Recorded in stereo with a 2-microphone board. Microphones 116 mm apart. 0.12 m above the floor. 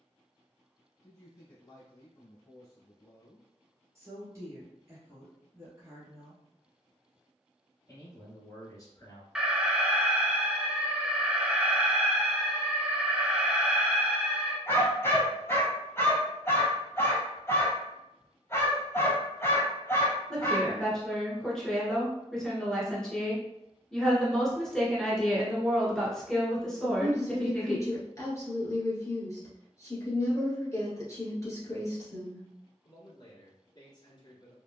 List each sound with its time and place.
1.0 s a man speaking: 30° left (ahead or behind), 1.9 m
4.0 s a woman speaking: 25° right (ahead or behind), 2.0 m
7.9 s a man speaking: 30° left (ahead or behind), 1.6 m
9.3 s an alarm: 5° right (ahead or behind), 0.8 m
14.7 s a dog barking: 20° left (ahead or behind), 1.3 m
20.3 s a woman speaking: 5° left (ahead or behind), 1.4 m
26.8 s a woman speaking: 30° left (ahead or behind), 1.6 m
32.9 s a man speaking: 40° left (ahead or behind), 1.4 m